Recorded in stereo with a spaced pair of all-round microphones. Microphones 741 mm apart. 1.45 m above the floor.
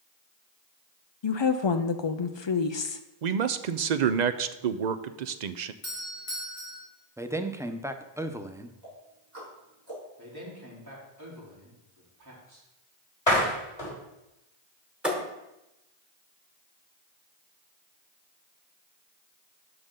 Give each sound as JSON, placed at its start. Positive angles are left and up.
{"t": 1.2, "sound": "a woman speaking", "side_deg": 40, "distance_m": 0.5}
{"t": 3.2, "sound": "a man speaking", "side_deg": -70, "distance_m": 0.7}
{"t": 5.8, "sound": "a doorbell", "side_deg": 70, "distance_m": 4.0}
{"t": 7.2, "sound": "a man speaking", "side_deg": -5, "distance_m": 0.6}
{"t": 8.8, "sound": "ticking", "side_deg": -75, "distance_m": 5.5}
{"t": 10.2, "sound": "a man speaking", "side_deg": -30, "distance_m": 3.5}
{"t": 13.3, "sound": "a door slam", "side_deg": 60, "distance_m": 5.5}
{"t": 15.0, "sound": "a thud", "side_deg": 0, "distance_m": 1.3}